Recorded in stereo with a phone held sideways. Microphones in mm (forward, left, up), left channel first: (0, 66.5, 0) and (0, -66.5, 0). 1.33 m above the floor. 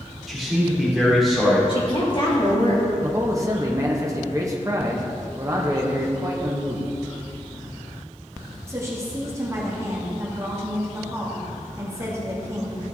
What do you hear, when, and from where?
0.3 s a man speaking: centre (ahead or behind), 3 m
1.7 s a woman speaking: 45° left (ahead or behind), 3.5 m
3.0 s a man speaking: 25° right (ahead or behind), 1.2 m
8.7 s a woman speaking: 20° right (ahead or behind), 2 m